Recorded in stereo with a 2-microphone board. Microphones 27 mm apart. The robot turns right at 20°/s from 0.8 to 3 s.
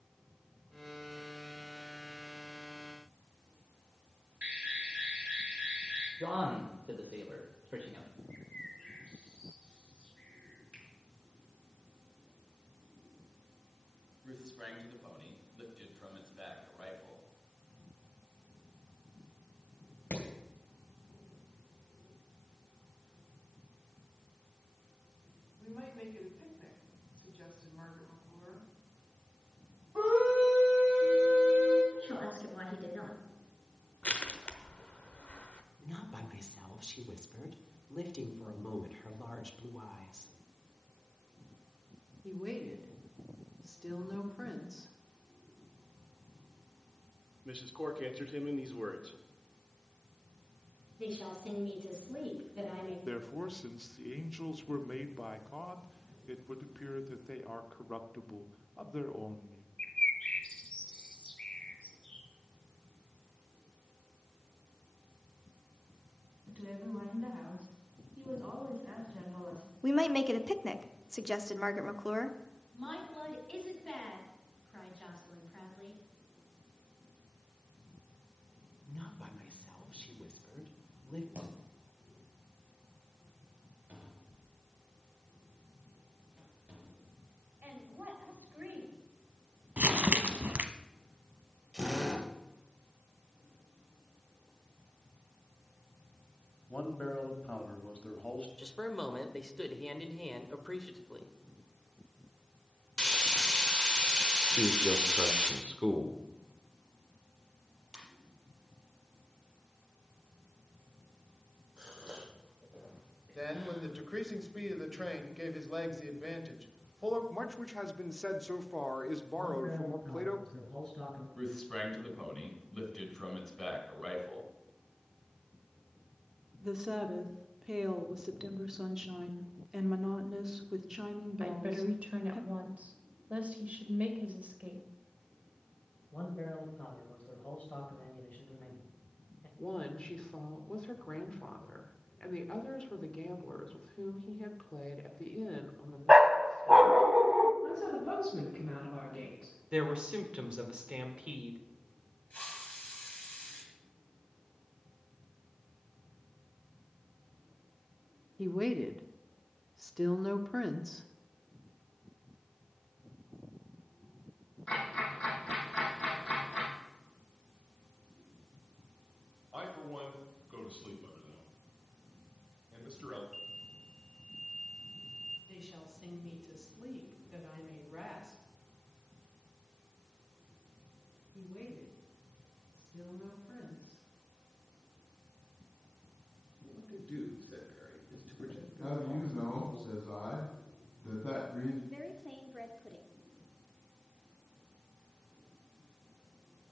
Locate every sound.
4.4 s an alarm: 55° right (ahead or behind), 2.5 m
6.2 s a man speaking: 55° right (ahead or behind), 1.5 m
8.3 s a bird: 50° left (ahead or behind), 4.5 m
10.7 s a finger snap: 50° left (ahead or behind), 7 m
14.2 s a man speaking: 25° right (ahead or behind), 3.5 m
20.1 s hammering: 65° left (ahead or behind), 2.5 m
25.6 s a woman speaking: 35° left (ahead or behind), 3.5 m
29.9 s a scream: 45° right (ahead or behind), 3 m
31.9 s a woman speaking: 60° left (ahead or behind), 6 m
34.0 s crushing: 55° left (ahead or behind), 0.9 m
35.8 s a woman speaking: 30° left (ahead or behind), 1.5 m
42.2 s a woman speaking: 10° left (ahead or behind), 1.5 m
47.5 s a man speaking: 40° right (ahead or behind), 1.0 m
51.0 s a woman speaking: 30° right (ahead or behind), 5 m
53.0 s a man speaking: 15° left (ahead or behind), 0.7 m
59.8 s a bird: 40° left (ahead or behind), 1.2 m
66.5 s a woman speaking: 55° right (ahead or behind), 5 m
69.8 s a woman speaking: 10° right (ahead or behind), 0.7 m
72.7 s a woman speaking: 35° left (ahead or behind), 4 m
78.8 s a woman speaking: 35° left (ahead or behind), 1.9 m
81.3 s a dropped coin: 70° right (ahead or behind), 3.5 m
83.9 s a cupboard door: 55° right (ahead or behind), 4.5 m
87.6 s a woman speaking: 70° right (ahead or behind), 3 m
89.8 s crumpling: 65° right (ahead or behind), 1.0 m
91.7 s a drill: 5° right (ahead or behind), 4 m
96.7 s a man speaking: 45° left (ahead or behind), 2 m
98.6 s a man speaking: 20° left (ahead or behind), 1.3 m
103.0 s frying: 30° left (ahead or behind), 1.8 m
104.5 s a man speaking: 50° right (ahead or behind), 1.0 m
107.9 s a ringtone: 15° right (ahead or behind), 5 m
111.8 s a gasp: 35° right (ahead or behind), 4 m
113.3 s a man speaking: 15° right (ahead or behind), 1.8 m
117.3 s a man speaking: 15° left (ahead or behind), 0.7 m
119.4 s a man speaking: 20° left (ahead or behind), 7 m
121.3 s a man speaking: 10° left (ahead or behind), 3 m
126.6 s a woman speaking: 20° right (ahead or behind), 1.2 m
131.4 s a woman speaking: 65° right (ahead or behind), 2 m
136.1 s a man speaking: 65° left (ahead or behind), 2.5 m
139.6 s a woman speaking: 35° left (ahead or behind), 1.6 m
146.1 s a dog barking: 25° right (ahead or behind), 0.7 m
147.6 s a woman speaking: 20° left (ahead or behind), 4.5 m
149.7 s a man speaking: 40° right (ahead or behind), 1.9 m
152.3 s a hiss: 60° left (ahead or behind), 6.5 m
158.4 s a woman speaking: centre (ahead or behind), 0.7 m
164.7 s ticking: 45° left (ahead or behind), 6 m
169.5 s a man speaking: 40° right (ahead or behind), 3 m
173.3 s an explosion: 10° left (ahead or behind), 0.7 m
175.5 s a woman speaking: 20° right (ahead or behind), 5 m
181.3 s a woman speaking: 40° left (ahead or behind), 5 m
186.6 s a man speaking: 55° left (ahead or behind), 5 m
188.8 s a man speaking: 40° left (ahead or behind), 4 m
191.9 s a woman speaking: 15° left (ahead or behind), 1.5 m